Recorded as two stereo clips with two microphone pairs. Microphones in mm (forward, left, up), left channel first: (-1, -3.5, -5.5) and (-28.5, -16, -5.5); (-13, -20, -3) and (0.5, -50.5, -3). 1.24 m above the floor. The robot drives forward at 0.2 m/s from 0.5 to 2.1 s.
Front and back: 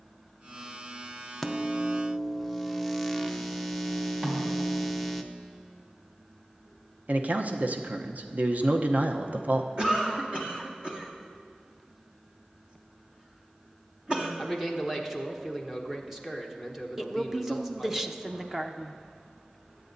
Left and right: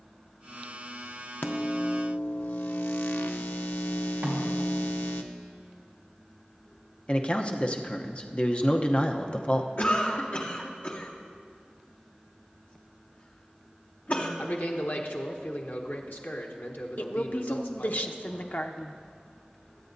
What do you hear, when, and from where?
1.4 s a microwave: 105° left, 0.6 m; by 5.2 s 115° left, 0.7 m
4.2 s a snare drum: 100° right, 2.5 m
7.1 s a man speaking: 170° left, 0.8 m
9.8 s a cough: 150° left, 2 m
14.4 s a man speaking: 125° left, 1.2 m
17.0 s a woman speaking: 130° left, 0.8 m